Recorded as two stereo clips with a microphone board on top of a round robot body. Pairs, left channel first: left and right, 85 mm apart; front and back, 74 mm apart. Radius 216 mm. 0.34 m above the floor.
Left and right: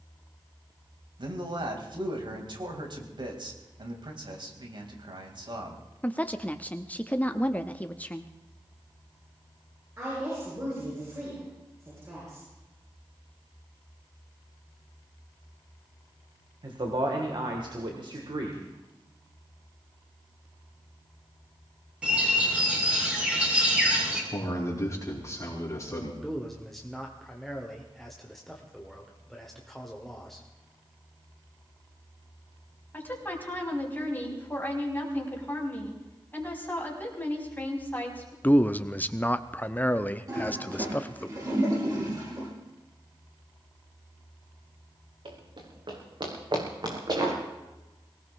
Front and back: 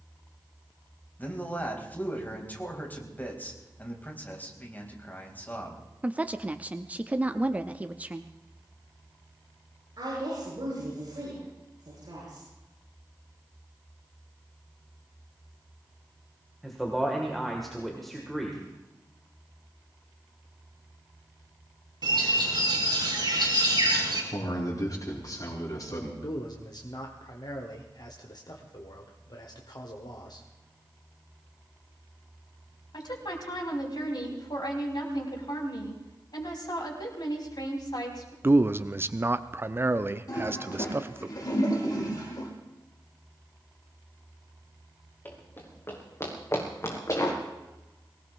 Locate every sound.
1.2 s a man speaking: 65° right, 3.5 m
6.0 s a woman speaking: 140° left, 1.1 m
10.0 s a woman speaking: 150° right, 9.5 m
16.6 s a man speaking: 85° right, 2.5 m
22.0 s a bird: 165° right, 4.5 m
24.3 s a man speaking: 35° left, 4.5 m
26.2 s a man speaking: 5° left, 1.9 m
32.9 s a woman speaking: 25° left, 4.5 m
38.4 s a man speaking: 150° left, 0.9 m
40.3 s a toilet flushing: 40° right, 9 m
45.2 s running footsteps: 65° right, 4.5 m; by 47.4 s 50° right, 6 m